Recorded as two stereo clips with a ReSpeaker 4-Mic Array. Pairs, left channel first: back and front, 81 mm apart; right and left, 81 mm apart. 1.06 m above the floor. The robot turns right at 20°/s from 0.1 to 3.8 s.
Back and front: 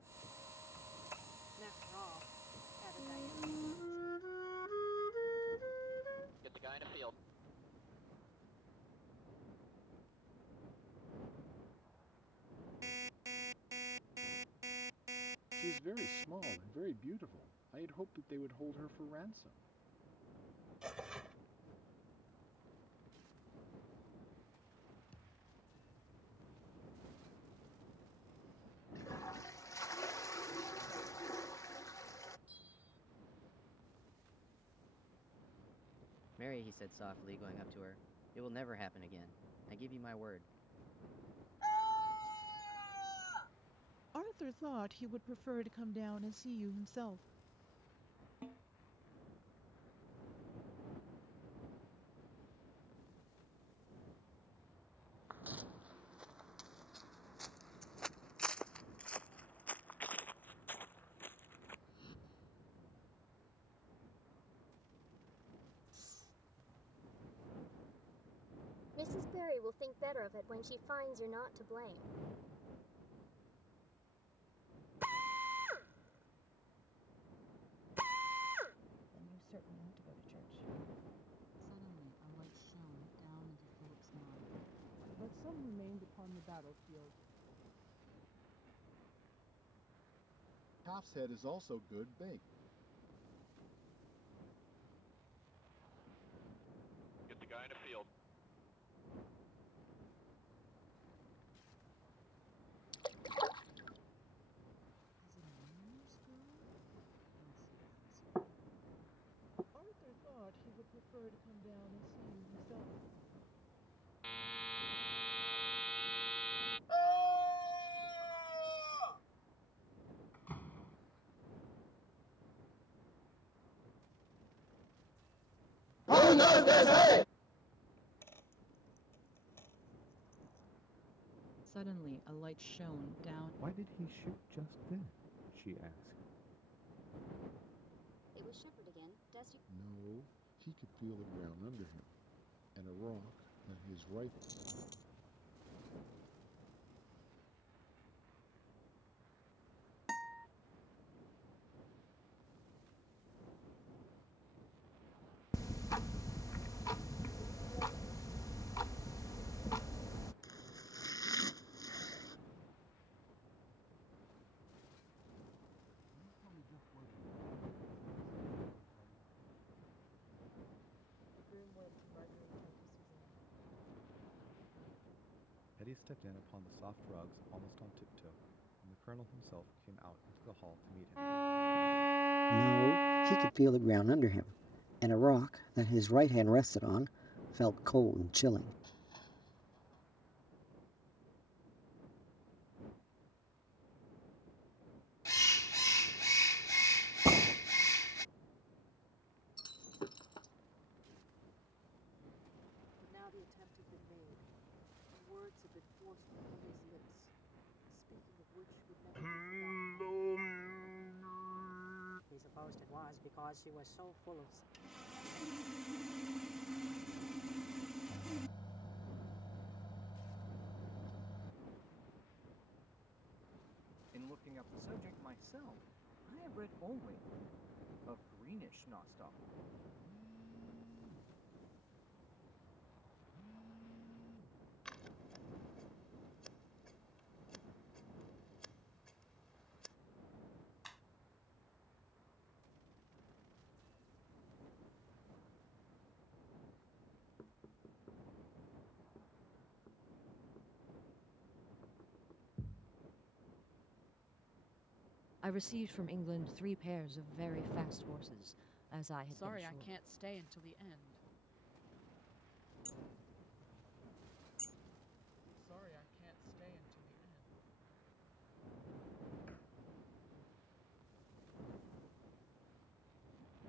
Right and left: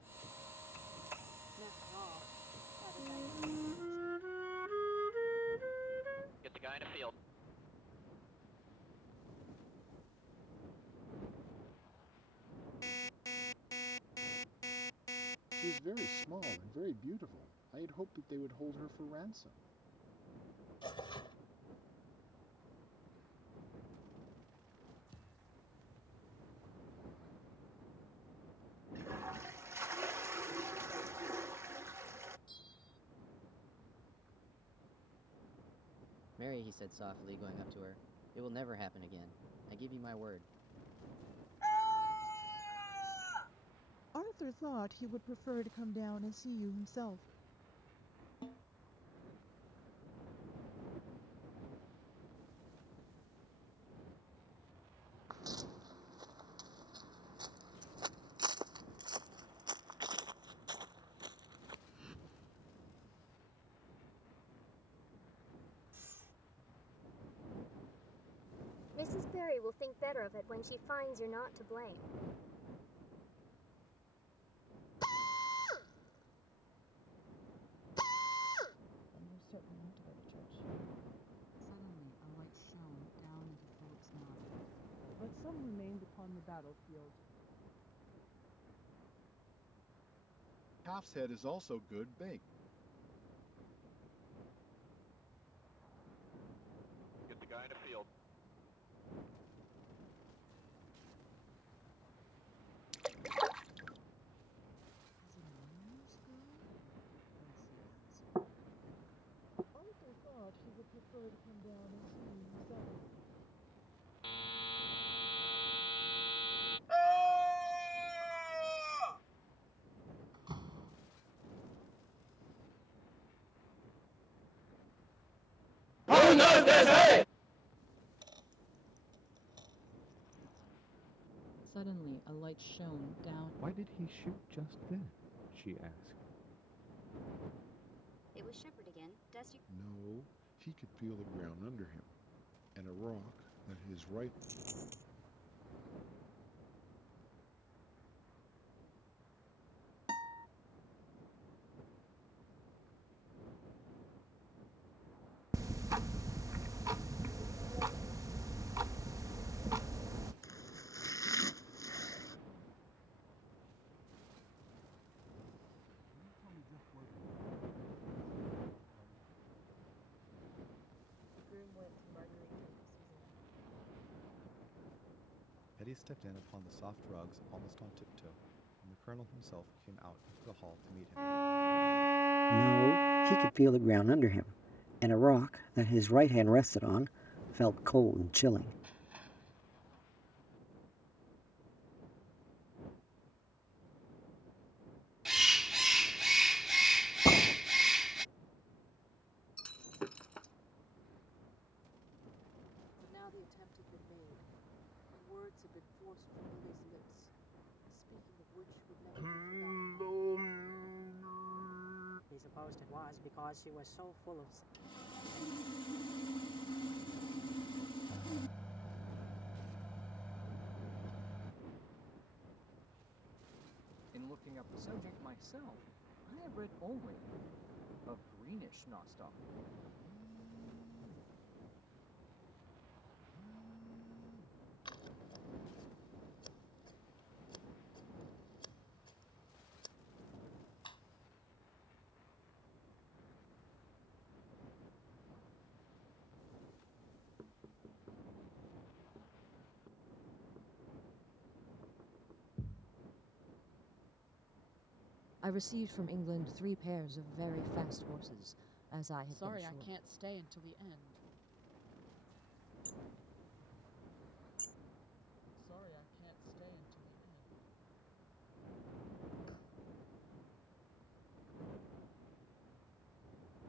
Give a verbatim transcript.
Get the guy in the field. She is very small and very beautiful. I had hoped that they would hold her for ransom. Mary, he said softly, going up to her, it will never happen again. I give you my word. Arthur thought he would prefer to come down and see you himself. Missus Barry will think better of it when she finds you're not to blame. Certainly want to go to church. Suddenly, a light shone down into Philip's mind. But some remained upon the battlefield. Calf's head is also good baked. Get the guy in the field. Is it a Moor's girl? Elsie asked. Arthur thought he would prefer to come down and see you himself. Suddenly, a light shone down. Why did he shoot just then? She asked. It was Shepard again. Does you? No, he could feel the ground under him, and a rock that his rifle. Hetty stepped in upon the soft rugs almost on tiptoe, and the colonel himself came out into the hall to meet him. No, he could feel the ground under him, and a rock that his right hand rested on felt cold and chilling. But now the attempt had been made. Words had been forced from Lily's lips, speaking of which would never be forgotten. He supposed it was because she was so full of... In looking up the subject myself, I have read only of greenish nostoc. I received from England three pairs of very fast horses, as I had Sorry, been sure. I can't stay until the end. Sorry, I can't stay until the end.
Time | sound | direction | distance
1.6 | a woman speaking | 90° left | ?
3.0 | a flute | 140° left | ?
6.4 | a man speaking | 15° left | ?
12.8 | an alarm clock | 45° right | ?
15.6 | a man speaking | 65° left | ?
20.8 | tearing paper | 80° right | ?
25.1 | a thud | 105° right | ?
28.9 | a toilet flushing | 140° left | ?
32.5 | a bell | 70° right | ?
36.4 | a man speaking | 110° left | ?
41.6 | a scream | 145° right | ?
44.1 | a woman speaking | 85° right | ?
48.4 | a snare drum | 70° right | ?
55.3 | footsteps | 60° left | ?
61.9 | a whoosh | 170° left | ?
65.9 | breathing | 30° left | ?
69.0 | a woman speaking | 40° right | ?
75.0 | a drill | 65° right | ?
79.1 | a woman speaking | 95° right | ?
81.6 | a woman speaking | 40° right | ?
85.2 | a woman speaking | 35° right | ?
90.8 | a man speaking | 5° left | ?
97.3 | a man speaking | 105° left | ?
102.9 | a splash | 170° left | ?
105.2 | a woman speaking | 45° right | ?
108.3 | knocking | 75° left | ?
109.7 | a woman speaking | 85° right | ?
114.2 | a buzzer | 100° right | ?
116.9 | a scream | 175° right | ?
120.3 | a door slam | 110° left | ?
126.1 | a shout | straight behind | ?
128.0 | a dropped coin | 120° left | ?
131.7 | a woman speaking | 100° right | ?
133.6 | a man speaking | 30° left | ?
138.3 | a woman speaking | 10° right | ?
139.7 | a man speaking | 5° left | ?
144.4 | a dropped coin | 145° left | ?
150.1 | a guitar | 85° left | ?
155.5 | ticking | 135° left | ?
160.4 | chopping | 140° right | ?
166.1 | a man speaking | 135° left | ?
171.4 | a woman speaking | 145° left | ?
175.8 | a man speaking | 15° left | ?
181.2 | a violin | 50° left | ?
182.5 | a man speaking | 150° right | ?
188.8 | crushing | 165° left | ?
195.2 | a bird | 170° left | ?
197.2 | a gunshot | 50° right | ?
199.6 | breaking glass | 170° right | ?
203.0 | a woman speaking | 50° right | ?
209.2 | singing | 95° left | ?
212.3 | a man speaking | 135° right | ?
214.7 | sawing | 85° right | ?
218.1 | a microwave | 165° right | ?
224.1 | a man speaking | 55° left | ?
230.0 | a phone buzzing | 105° right | ?
234.8 | scissors | 100° right | ?
240.8 | a clap | 90° right | ?
247.4 | knocking | 130° left | ?
252.6 | a thud | 110° right | ?
255.4 | a woman speaking | 75° left | ?
259.3 | a woman speaking | 105° left | ?
262.9 | hammering | 100° left | ?
265.6 | a woman speaking | 80° right | ?
269.5 | a thud | 110° right | ?